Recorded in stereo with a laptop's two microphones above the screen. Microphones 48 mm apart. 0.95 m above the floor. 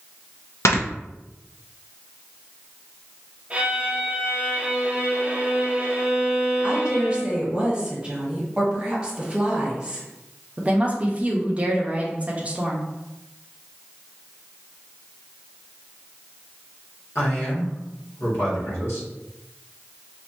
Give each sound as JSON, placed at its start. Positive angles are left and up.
{"t": 0.7, "sound": "snoring", "side_deg": 70, "distance_m": 0.7}
{"t": 3.5, "sound": "a violin", "side_deg": -20, "distance_m": 0.6}
{"t": 6.6, "sound": "a woman speaking", "side_deg": -15, "distance_m": 1.2}
{"t": 10.6, "sound": "a woman speaking", "side_deg": -25, "distance_m": 0.8}
{"t": 17.1, "sound": "a man speaking", "side_deg": 55, "distance_m": 1.7}